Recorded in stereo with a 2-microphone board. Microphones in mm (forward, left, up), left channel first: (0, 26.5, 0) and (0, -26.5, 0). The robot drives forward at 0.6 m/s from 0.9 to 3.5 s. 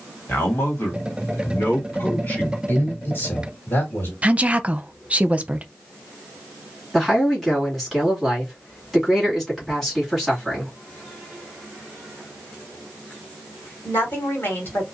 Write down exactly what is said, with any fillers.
Now, Mother, no poaching. In itself, that wasn't... Aunt Jacko, she whispered. The higher we go in the scale of life, the greater is the capacity for suffering. Nothing remained but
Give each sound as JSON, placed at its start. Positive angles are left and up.
{"t": 0.3, "sound": "a man speaking", "side_deg": 50, "distance_m": 1.6}
{"t": 2.7, "sound": "a man speaking", "side_deg": 40, "distance_m": 2.5}
{"t": 4.2, "sound": "a woman speaking", "side_deg": -25, "distance_m": 0.6}
{"t": 6.9, "sound": "a man speaking", "side_deg": 0, "distance_m": 2.5}
{"t": 13.8, "sound": "a woman speaking", "side_deg": 45, "distance_m": 1.9}